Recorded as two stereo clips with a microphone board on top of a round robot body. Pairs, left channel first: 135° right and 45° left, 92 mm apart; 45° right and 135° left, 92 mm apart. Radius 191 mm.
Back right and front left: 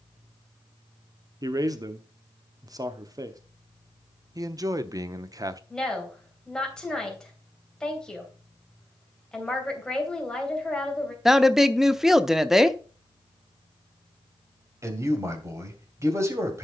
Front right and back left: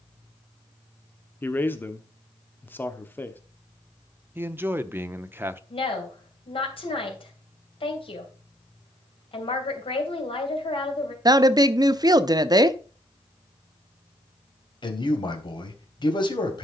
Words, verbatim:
He raised them and saw her face. He enjoyed being in the cash. No, not tonight. Thank you. And Margaret gravely lighted her out of the room. Found a big new field, didn't they? And you, my boy, give us your opinion.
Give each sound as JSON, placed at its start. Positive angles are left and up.
{"t": 1.4, "sound": "a man speaking", "azimuth_deg": 15, "distance_m": 1.3}
{"t": 4.3, "sound": "a man speaking", "azimuth_deg": 75, "distance_m": 1.1}
{"t": 5.7, "sound": "a woman speaking", "azimuth_deg": -55, "distance_m": 3.0}
{"t": 11.2, "sound": "a woman speaking", "azimuth_deg": 130, "distance_m": 1.0}
{"t": 14.8, "sound": "a man speaking", "azimuth_deg": -15, "distance_m": 2.5}